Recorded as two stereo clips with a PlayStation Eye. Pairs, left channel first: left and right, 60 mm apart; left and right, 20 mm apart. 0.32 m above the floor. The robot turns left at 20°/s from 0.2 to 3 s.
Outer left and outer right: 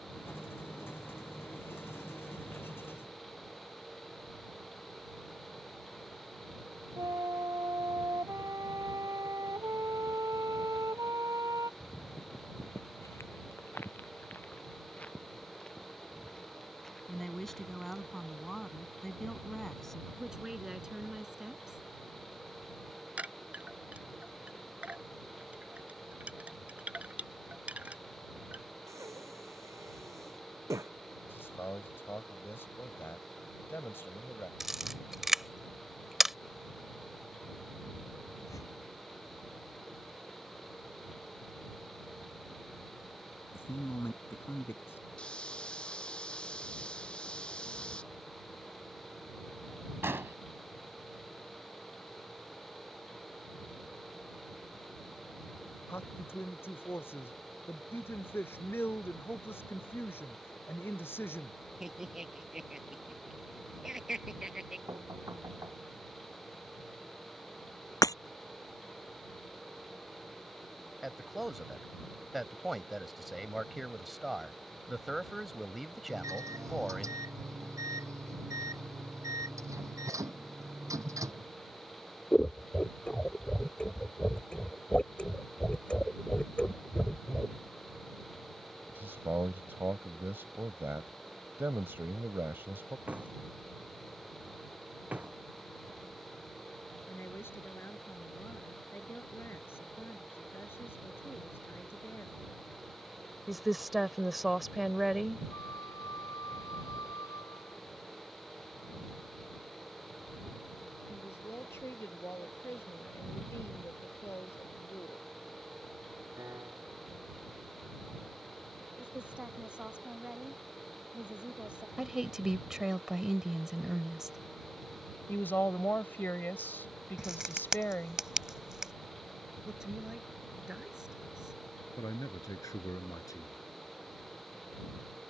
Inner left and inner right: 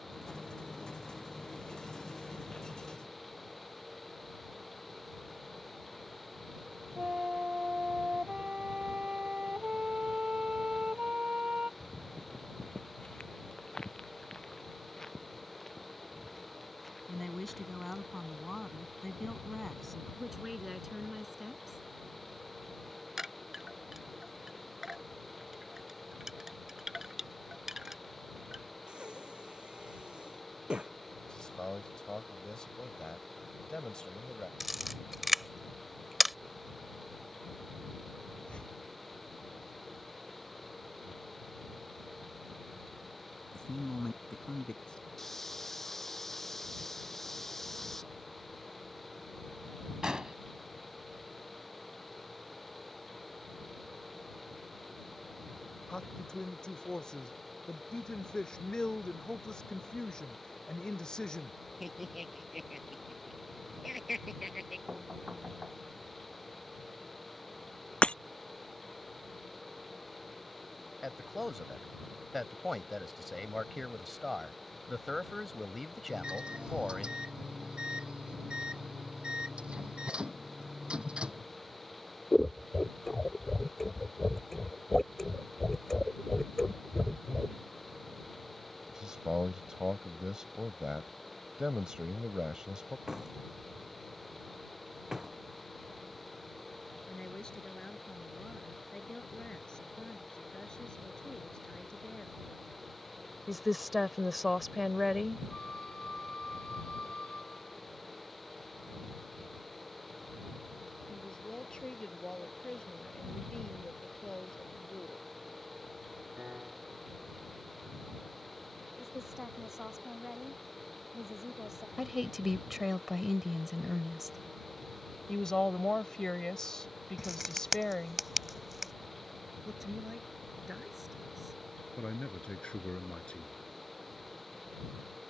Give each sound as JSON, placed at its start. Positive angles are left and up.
{"t": 7.0, "sound": "a flute", "side_deg": -85}
{"t": 11.8, "sound": "footsteps", "side_deg": 75}
{"t": 17.1, "sound": "a woman speaking", "side_deg": 5}
{"t": 20.2, "sound": "a woman speaking", "side_deg": -10}
{"t": 23.2, "sound": "a chime", "side_deg": -25}
{"t": 28.9, "sound": "breathing", "side_deg": -60}
{"t": 31.2, "sound": "a man speaking", "side_deg": 45}
{"t": 34.6, "sound": "a camera shutter", "side_deg": -5}
{"t": 38.5, "sound": "a whoosh", "side_deg": 70}
{"t": 43.5, "sound": "a man speaking", "side_deg": 40}
{"t": 45.2, "sound": "a hiss", "side_deg": 15}
{"t": 50.0, "sound": "an explosion", "side_deg": -45}
{"t": 55.9, "sound": "a man speaking", "side_deg": 40}
{"t": 61.8, "sound": "laughter", "side_deg": -10}
{"t": 64.9, "sound": "knocking", "side_deg": -75}
{"t": 68.0, "sound": "breaking glass", "side_deg": 85}
{"t": 71.0, "sound": "a man speaking", "side_deg": 0}
{"t": 76.1, "sound": "a microwave", "side_deg": -65}
{"t": 82.3, "sound": "scissors", "side_deg": 20}
{"t": 88.9, "sound": "a man speaking", "side_deg": -40}
{"t": 93.1, "sound": "a door slam", "side_deg": -25}
{"t": 97.1, "sound": "a woman speaking", "side_deg": 40}
{"t": 103.5, "sound": "a woman speaking", "side_deg": 0}
{"t": 105.5, "sound": "a flute", "side_deg": 80}
{"t": 111.1, "sound": "a woman speaking", "side_deg": 45}
{"t": 116.4, "sound": "a piano", "side_deg": -45}
{"t": 119.0, "sound": "a woman speaking", "side_deg": -20}
{"t": 122.0, "sound": "a woman speaking", "side_deg": -10}
{"t": 125.3, "sound": "a woman speaking", "side_deg": 35}
{"t": 127.2, "sound": "a crack", "side_deg": -10}
{"t": 129.7, "sound": "a woman speaking", "side_deg": -10}
{"t": 132.0, "sound": "a man speaking", "side_deg": 75}